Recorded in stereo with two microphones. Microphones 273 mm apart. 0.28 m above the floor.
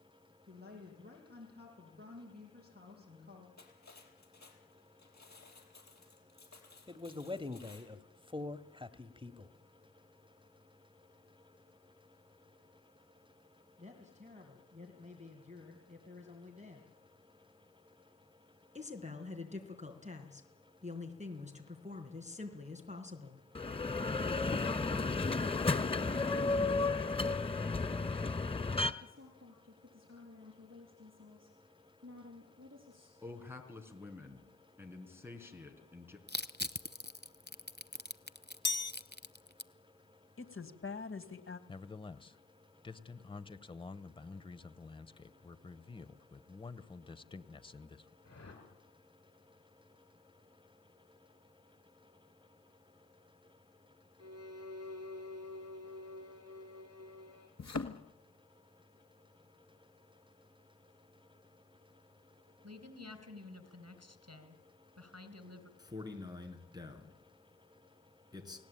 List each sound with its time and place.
0.5 s a woman speaking: 35° right (ahead or behind), 9.5 m
3.6 s cutlery clinking: 80° left, 4.5 m
6.9 s a man speaking: 20° right (ahead or behind), 1.2 m
13.8 s a man speaking: 25° right (ahead or behind), 3 m
18.8 s a woman speaking: 25° right (ahead or behind), 4 m
23.6 s a bell: 20° left (ahead or behind), 1.2 m
29.0 s a woman speaking: 50° right (ahead or behind), 5.5 m
33.2 s a man speaking: 10° right (ahead or behind), 4 m
36.3 s crushing: 40° right (ahead or behind), 0.8 m
38.6 s a chime: 40° left (ahead or behind), 2 m
40.4 s a woman speaking: 50° left (ahead or behind), 2 m
41.7 s a man speaking: 20° left (ahead or behind), 1.0 m
48.2 s a whoosh: 70° left (ahead or behind), 5.5 m
54.2 s a violin: 65° right (ahead or behind), 3.5 m
57.6 s a thud: 75° left (ahead or behind), 1.9 m
62.6 s a woman speaking: 65° right (ahead or behind), 3.5 m
65.8 s a man speaking: 15° right (ahead or behind), 4 m